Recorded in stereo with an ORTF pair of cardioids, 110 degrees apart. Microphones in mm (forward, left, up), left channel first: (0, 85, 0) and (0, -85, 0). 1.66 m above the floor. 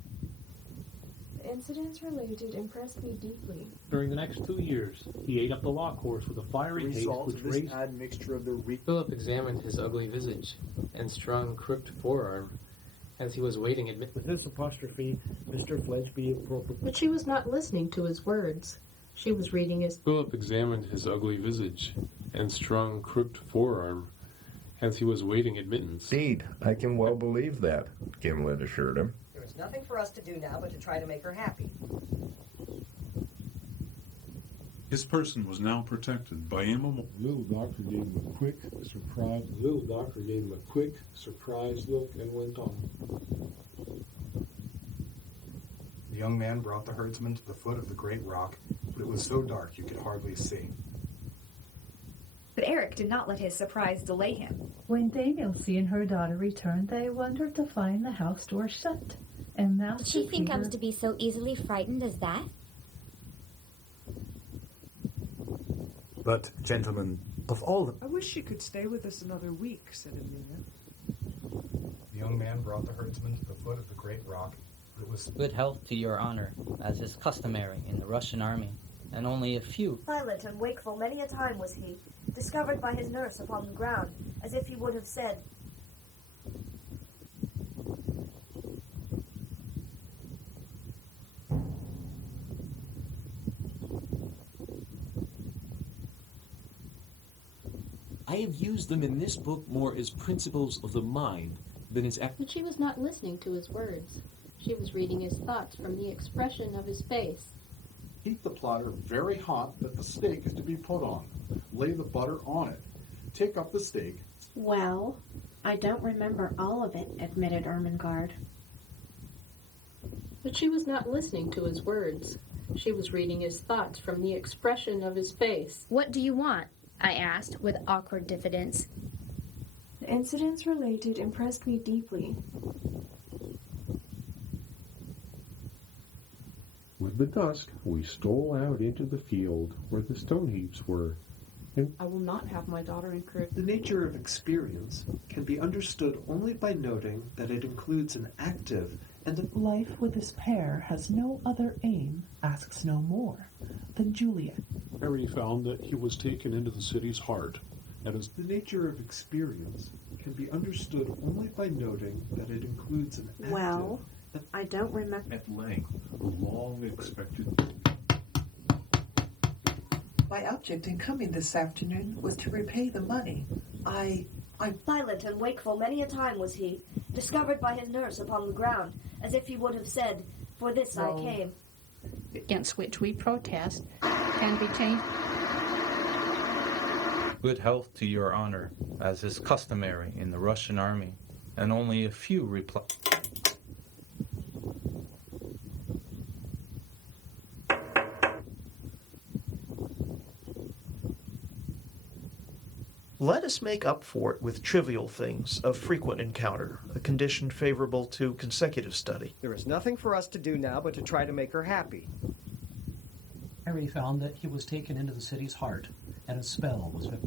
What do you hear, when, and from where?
1.4 s a woman speaking: 5° left, 0.9 m
3.9 s a man speaking: 25° left, 0.7 m
6.8 s a man speaking: 60° left, 1.5 m
8.9 s a man speaking: 30° left, 1.1 m
14.2 s a man speaking: 10° left, 0.8 m
16.8 s a woman speaking: 15° left, 1.6 m
20.1 s a man speaking: 35° left, 0.7 m
26.1 s a man speaking: 50° right, 0.5 m
29.3 s a man speaking: 70° left, 2.0 m
34.9 s a man speaking: 65° left, 0.9 m
37.1 s a man speaking: 60° right, 0.6 m
39.5 s a man speaking: 35° left, 1.4 m
46.1 s a man speaking: 65° left, 1.7 m
52.6 s a woman speaking: 50° left, 1.0 m
54.9 s a woman speaking: 10° left, 1.0 m
60.0 s a woman speaking: 30° right, 0.5 m
66.2 s a man speaking: 15° left, 0.8 m
68.0 s a woman speaking: 50° left, 0.8 m
72.1 s a man speaking: 70° left, 1.9 m
75.4 s a man speaking: 35° right, 0.5 m
80.1 s a woman speaking: 15° left, 1.3 m
91.5 s an explosion: 15° right, 0.7 m
98.3 s a man speaking: 35° left, 0.7 m
102.4 s a woman speaking: 30° left, 0.8 m
108.2 s a man speaking: 40° left, 1.3 m
114.6 s a woman speaking: 40° left, 0.9 m
120.4 s a woman speaking: 30° left, 1.5 m
125.9 s a woman speaking: 65° left, 0.6 m
130.0 s a woman speaking: 50° left, 1.5 m
137.0 s a man speaking: 30° left, 0.5 m
142.0 s a woman speaking: 65° left, 0.7 m
143.6 s a man speaking: 45° left, 1.3 m
149.5 s a woman speaking: 35° right, 0.6 m
155.0 s a man speaking: 30° left, 0.7 m
158.4 s a man speaking: 50° left, 0.9 m
163.4 s a woman speaking: 15° left, 0.7 m
165.3 s a man speaking: 60° left, 1.3 m
167.6 s hammering: 30° left, 0.7 m
170.3 s a woman speaking: 60° left, 1.8 m
174.9 s a woman speaking: 45° left, 1.0 m
180.9 s a woman speaking: 60° left, 1.8 m
182.5 s a woman speaking: 65° right, 0.6 m
184.0 s boiling: 20° left, 0.6 m
187.4 s a man speaking: 70° right, 0.5 m
192.9 s crushing: 45° left, 1.4 m
197.7 s knocking: 15° right, 0.6 m
203.2 s a man speaking: straight ahead, 0.7 m
209.4 s a man speaking: 60° left, 0.5 m
213.7 s a man speaking: 5° left, 1.0 m